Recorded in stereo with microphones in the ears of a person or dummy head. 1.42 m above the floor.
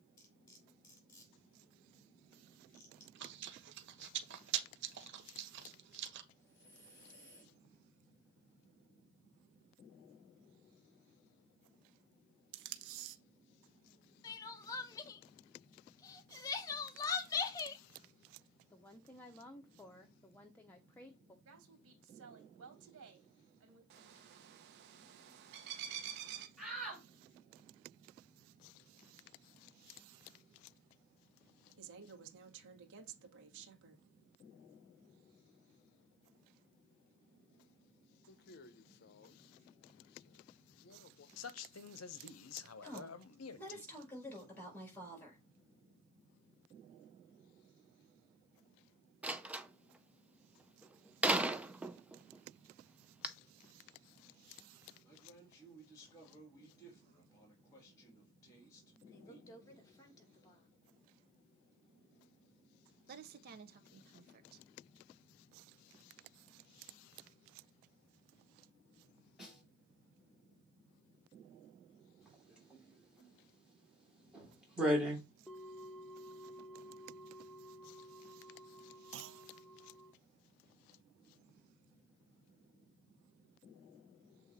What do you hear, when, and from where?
0.2 s cutlery clinking: 15° left (ahead or behind), 2.5 m
3.1 s chewing: 65° right (ahead or behind), 0.9 m
6.3 s breathing: 10° left (ahead or behind), 5.5 m
12.5 s tape being pulled: 60° right (ahead or behind), 0.7 m
14.2 s crying: 20° left (ahead or behind), 0.8 m
18.7 s a woman speaking: 15° left (ahead or behind), 0.5 m
21.4 s a woman speaking: 85° right, 2.5 m
23.9 s a bird: 60° right (ahead or behind), 1.0 m
26.6 s a shout: centre (ahead or behind), 6 m
31.8 s a woman speaking: 75° right (ahead or behind), 1.8 m
38.3 s a man speaking: 55° left (ahead or behind), 0.8 m
41.4 s a man speaking: 70° left (ahead or behind), 0.7 m
42.8 s a woman speaking: 10° left (ahead or behind), 5 m
49.2 s a door slam: 10° right (ahead or behind), 0.5 m
55.0 s a man speaking: 20° left (ahead or behind), 3 m
59.1 s a woman speaking: 20° left (ahead or behind), 2 m
63.1 s a woman speaking: 60° right (ahead or behind), 1.1 m
69.4 s a snare drum: 5° right (ahead or behind), 6.5 m
72.2 s writing: 5° right (ahead or behind), 3.5 m
75.5 s a bell: centre (ahead or behind), 0.8 m
79.1 s a clunk: 85° right, 0.5 m